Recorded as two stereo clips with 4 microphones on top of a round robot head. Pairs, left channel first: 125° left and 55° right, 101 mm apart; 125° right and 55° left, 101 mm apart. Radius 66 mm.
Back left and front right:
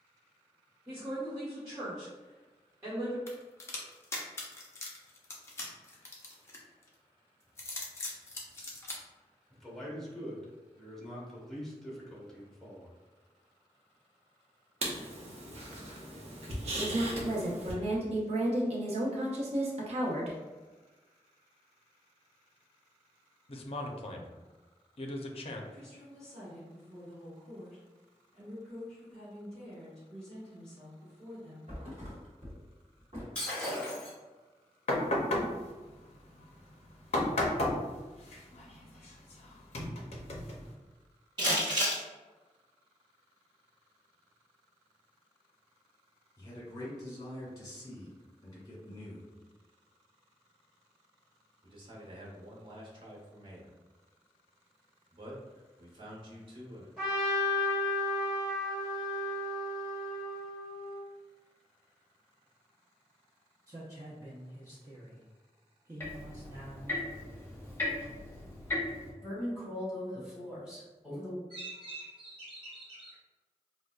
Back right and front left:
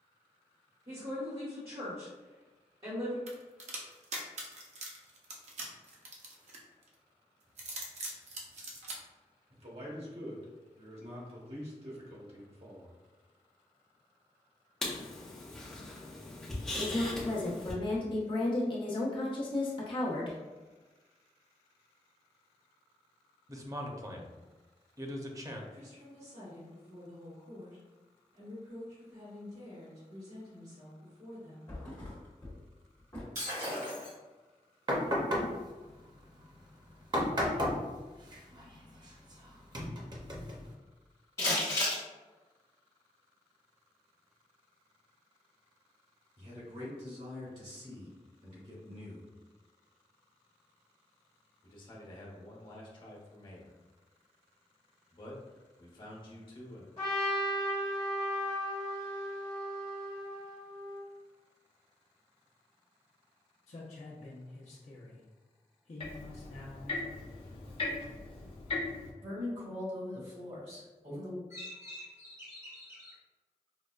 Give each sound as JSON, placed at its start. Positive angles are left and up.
{"t": 0.9, "sound": "a woman speaking", "azimuth_deg": 15, "distance_m": 1.2}
{"t": 3.3, "sound": "a crack", "azimuth_deg": 60, "distance_m": 0.7}
{"t": 9.5, "sound": "a man speaking", "azimuth_deg": 40, "distance_m": 1.2}
{"t": 14.8, "sound": "writing", "azimuth_deg": -40, "distance_m": 0.8}
{"t": 16.7, "sound": "a woman speaking", "azimuth_deg": -85, "distance_m": 0.9}
{"t": 23.5, "sound": "a man speaking", "azimuth_deg": 110, "distance_m": 0.6}
{"t": 25.7, "sound": "a woman speaking", "azimuth_deg": 45, "distance_m": 1.7}
{"t": 31.7, "sound": "a thud", "azimuth_deg": -60, "distance_m": 1.6}
{"t": 33.4, "sound": "breaking glass", "azimuth_deg": 45, "distance_m": 1.6}
{"t": 34.9, "sound": "knocking", "azimuth_deg": 105, "distance_m": 0.6}
{"t": 41.4, "sound": "crumpling", "azimuth_deg": -80, "distance_m": 1.1}
{"t": 46.4, "sound": "a man speaking", "azimuth_deg": 70, "distance_m": 1.9}
{"t": 51.6, "sound": "a man speaking", "azimuth_deg": -90, "distance_m": 1.1}
{"t": 57.0, "sound": "a trumpet", "azimuth_deg": -130, "distance_m": 1.1}
{"t": 63.7, "sound": "a man speaking", "azimuth_deg": -115, "distance_m": 0.6}
{"t": 66.0, "sound": "ticking", "azimuth_deg": -165, "distance_m": 0.5}
{"t": 69.2, "sound": "a woman speaking", "azimuth_deg": 30, "distance_m": 2.0}
{"t": 71.5, "sound": "a bird", "azimuth_deg": -10, "distance_m": 0.9}